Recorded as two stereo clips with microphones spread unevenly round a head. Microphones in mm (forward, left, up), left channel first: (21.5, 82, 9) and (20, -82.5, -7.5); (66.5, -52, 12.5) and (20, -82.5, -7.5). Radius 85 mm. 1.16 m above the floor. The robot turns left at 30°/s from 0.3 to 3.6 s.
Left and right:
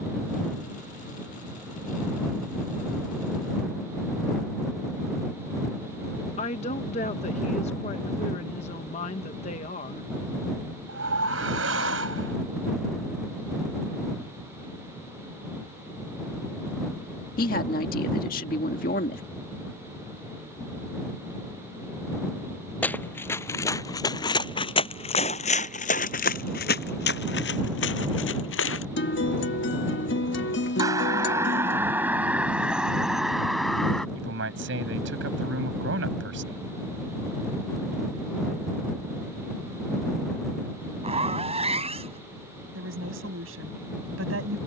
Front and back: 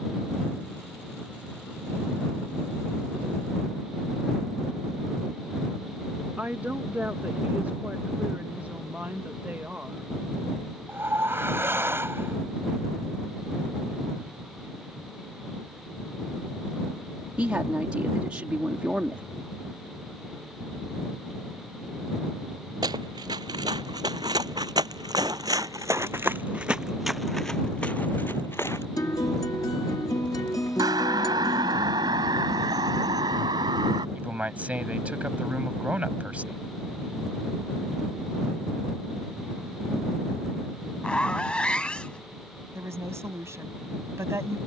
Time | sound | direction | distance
6.4 | a woman speaking | 145° left | ?
10.9 | a whoosh | 95° right | ?
17.4 | a woman speaking | 135° left | ?
22.8 | running footsteps | 170° left | ?
29.0 | a guitar | 80° left | ?
30.8 | a siren | 165° right | ?
34.1 | a man speaking | 80° right | ?
41.0 | a zipper | 35° right | ?
42.8 | a woman speaking | 105° right | ?